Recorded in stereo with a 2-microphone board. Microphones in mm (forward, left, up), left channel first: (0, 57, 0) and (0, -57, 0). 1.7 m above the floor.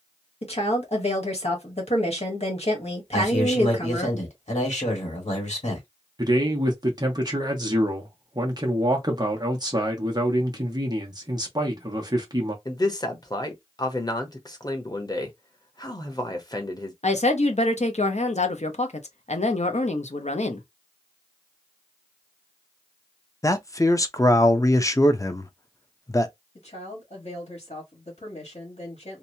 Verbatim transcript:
The child availed herself of the permission, then gently I patting fear the she might be newcomer. offended, and I assured her of my respect. Today, with the temperature at zero, one can walk about outside without inconvenience in spite of a fifty mile. In this sad plight, Avenant exclaimed one day, "How have I offended his—" I said you'd better take your hands out of your pockets, and then your earnings would run in. That fierce growl reassured him that the child availed herself of the permission, then gently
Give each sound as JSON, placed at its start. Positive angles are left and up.
{"t": 0.4, "sound": "a woman speaking", "side_deg": 65, "distance_m": 1.3}
{"t": 3.1, "sound": "a man speaking", "side_deg": 85, "distance_m": 1.6}
{"t": 6.2, "sound": "a man speaking", "side_deg": -35, "distance_m": 0.8}
{"t": 12.7, "sound": "a man speaking", "side_deg": 35, "distance_m": 0.9}
{"t": 17.0, "sound": "a woman speaking", "side_deg": 75, "distance_m": 0.7}
{"t": 23.4, "sound": "a man speaking", "side_deg": 30, "distance_m": 0.5}
{"t": 26.6, "sound": "a woman speaking", "side_deg": 70, "distance_m": 1.5}